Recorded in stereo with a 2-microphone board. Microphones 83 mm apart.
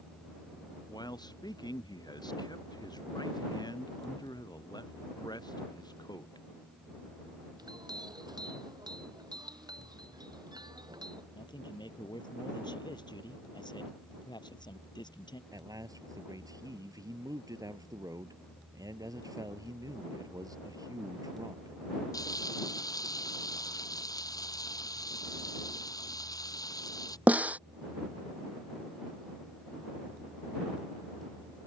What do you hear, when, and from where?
0.9 s a man speaking: 55° left (ahead or behind)
7.6 s a clink: 55° right (ahead or behind)
11.3 s a man speaking: 60° left (ahead or behind)
15.5 s a man speaking: 45° right (ahead or behind)
22.1 s frying: 50° left (ahead or behind)
27.3 s a snare drum: 15° right (ahead or behind)